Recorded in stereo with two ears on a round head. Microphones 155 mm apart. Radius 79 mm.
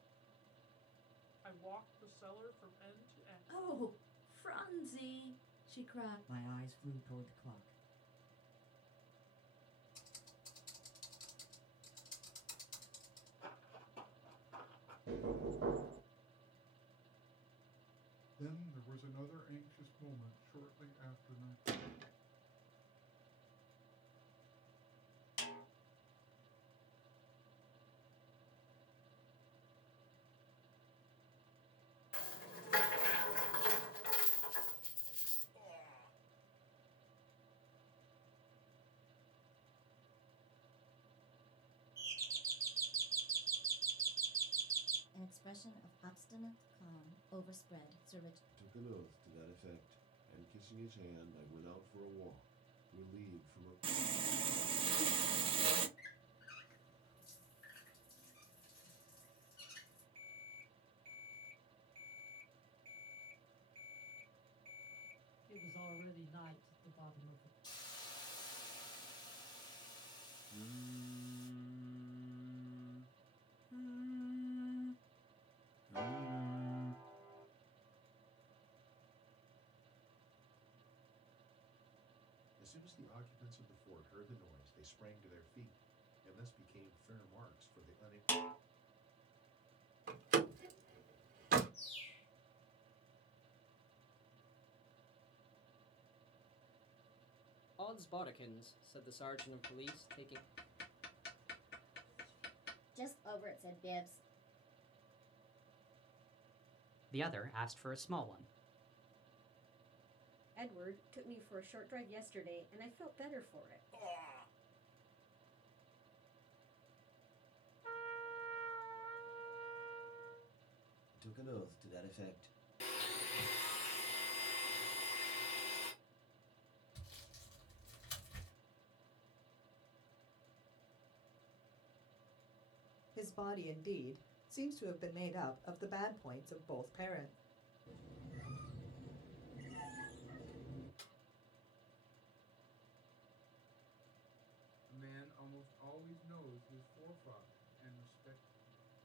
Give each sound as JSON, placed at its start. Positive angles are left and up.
{"t": 1.4, "sound": "a woman speaking", "side_deg": 15, "distance_m": 0.9}
{"t": 3.5, "sound": "a woman speaking", "side_deg": 70, "distance_m": 0.8}
{"t": 6.3, "sound": "a man speaking", "side_deg": 50, "distance_m": 1.3}
{"t": 9.9, "sound": "typing on a keyboard", "side_deg": 50, "distance_m": 1.7}
{"t": 13.4, "sound": "running footsteps", "side_deg": 15, "distance_m": 1.7}
{"t": 15.1, "sound": "knocking", "side_deg": -70, "distance_m": 0.6}
{"t": 18.4, "sound": "a man speaking", "side_deg": 25, "distance_m": 1.2}
{"t": 21.6, "sound": "a gunshot", "side_deg": -45, "distance_m": 0.7}
{"t": 25.4, "sound": "a snare drum", "side_deg": 60, "distance_m": 1.8}
{"t": 32.1, "sound": "a rattle", "side_deg": 60, "distance_m": 1.1}
{"t": 35.5, "sound": "a man speaking", "side_deg": 25, "distance_m": 1.2}
{"t": 42.0, "sound": "a doorbell", "side_deg": -20, "distance_m": 0.8}
{"t": 45.1, "sound": "a woman speaking", "side_deg": 25, "distance_m": 0.5}
{"t": 48.5, "sound": "a man speaking", "side_deg": -55, "distance_m": 0.5}
{"t": 53.8, "sound": "sawing", "side_deg": -30, "distance_m": 0.6}
{"t": 56.0, "sound": "a squeak", "side_deg": 60, "distance_m": 1.9}
{"t": 60.1, "sound": "an alarm clock", "side_deg": -35, "distance_m": 0.8}
{"t": 65.5, "sound": "a man speaking", "side_deg": 50, "distance_m": 1.2}
{"t": 67.6, "sound": "a hiss", "side_deg": 25, "distance_m": 0.8}
{"t": 70.5, "sound": "singing", "side_deg": 10, "distance_m": 0.8}
{"t": 75.9, "sound": "a piano", "side_deg": -10, "distance_m": 1.4}
{"t": 82.6, "sound": "a man speaking", "side_deg": -5, "distance_m": 1.3}
{"t": 88.3, "sound": "a snare drum", "side_deg": 10, "distance_m": 0.5}
{"t": 90.1, "sound": "a door slam", "side_deg": -50, "distance_m": 0.8}
{"t": 91.7, "sound": "a bird", "side_deg": 35, "distance_m": 1.0}
{"t": 97.8, "sound": "a man speaking", "side_deg": 30, "distance_m": 0.5}
{"t": 99.4, "sound": "ticking", "side_deg": 65, "distance_m": 1.1}
{"t": 103.0, "sound": "a woman speaking", "side_deg": 20, "distance_m": 0.6}
{"t": 107.1, "sound": "a man speaking", "side_deg": 0, "distance_m": 0.5}
{"t": 110.6, "sound": "a woman speaking", "side_deg": -10, "distance_m": 0.8}
{"t": 113.9, "sound": "a man speaking", "side_deg": 15, "distance_m": 0.8}
{"t": 117.8, "sound": "a trumpet", "side_deg": 40, "distance_m": 0.9}
{"t": 121.1, "sound": "a man speaking", "side_deg": 60, "distance_m": 0.9}
{"t": 122.8, "sound": "a blender", "side_deg": 40, "distance_m": 0.7}
{"t": 127.0, "sound": "sawing", "side_deg": 70, "distance_m": 1.4}
{"t": 133.2, "sound": "a woman speaking", "side_deg": 25, "distance_m": 0.7}
{"t": 137.9, "sound": "a squeak", "side_deg": 55, "distance_m": 1.8}
{"t": 141.0, "sound": "a snare drum", "side_deg": 40, "distance_m": 1.0}
{"t": 144.9, "sound": "a man speaking", "side_deg": 75, "distance_m": 1.4}